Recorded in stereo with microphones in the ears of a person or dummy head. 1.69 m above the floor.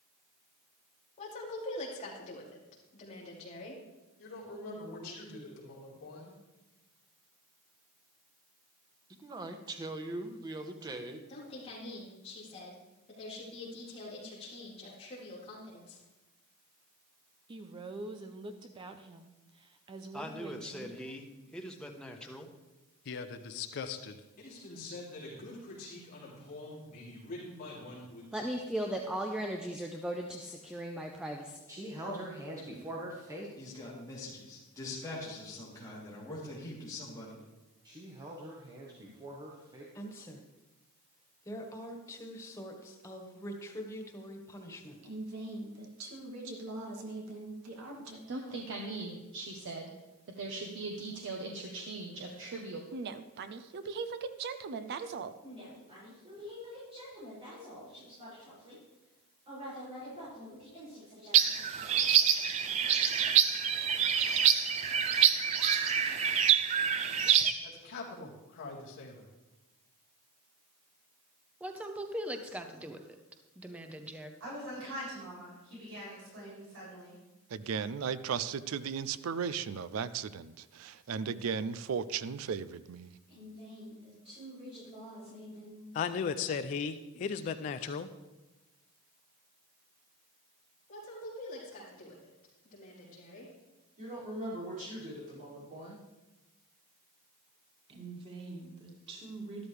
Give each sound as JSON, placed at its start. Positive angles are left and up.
{"t": 1.2, "sound": "a woman speaking", "side_deg": 35, "distance_m": 3.0}
{"t": 4.2, "sound": "a woman speaking", "side_deg": 60, "distance_m": 4.0}
{"t": 9.1, "sound": "a man speaking", "side_deg": -20, "distance_m": 1.1}
{"t": 11.3, "sound": "a woman speaking", "side_deg": 30, "distance_m": 3.5}
{"t": 17.5, "sound": "a woman speaking", "side_deg": -20, "distance_m": 0.7}
{"t": 20.1, "sound": "a man speaking", "side_deg": 5, "distance_m": 1.1}
{"t": 23.1, "sound": "a man speaking", "side_deg": 60, "distance_m": 0.9}
{"t": 24.4, "sound": "a man speaking", "side_deg": 45, "distance_m": 3.0}
{"t": 28.3, "sound": "a woman speaking", "side_deg": 0, "distance_m": 0.6}
{"t": 31.7, "sound": "a man speaking", "side_deg": -20, "distance_m": 1.9}
{"t": 33.6, "sound": "a man speaking", "side_deg": 15, "distance_m": 3.5}
{"t": 37.9, "sound": "a man speaking", "side_deg": -20, "distance_m": 1.4}
{"t": 40.0, "sound": "a woman speaking", "side_deg": 15, "distance_m": 1.6}
{"t": 45.0, "sound": "a woman speaking", "side_deg": -85, "distance_m": 2.5}
{"t": 48.3, "sound": "a woman speaking", "side_deg": -65, "distance_m": 1.2}
{"t": 52.9, "sound": "a woman speaking", "side_deg": -55, "distance_m": 0.7}
{"t": 55.4, "sound": "a woman speaking", "side_deg": -30, "distance_m": 7.0}
{"t": 61.3, "sound": "a bird", "side_deg": -35, "distance_m": 0.6}
{"t": 67.6, "sound": "a man speaking", "side_deg": 65, "distance_m": 2.5}
{"t": 71.6, "sound": "a woman speaking", "side_deg": -10, "distance_m": 0.8}
{"t": 74.4, "sound": "a woman speaking", "side_deg": -75, "distance_m": 7.0}
{"t": 77.5, "sound": "a man speaking", "side_deg": -75, "distance_m": 0.5}
{"t": 83.3, "sound": "a woman speaking", "side_deg": -30, "distance_m": 6.5}
{"t": 86.0, "sound": "a man speaking", "side_deg": 35, "distance_m": 0.5}
{"t": 90.9, "sound": "a woman speaking", "side_deg": 40, "distance_m": 4.0}
{"t": 94.0, "sound": "a woman speaking", "side_deg": -45, "distance_m": 6.0}
{"t": 97.9, "sound": "a woman speaking", "side_deg": -30, "distance_m": 2.5}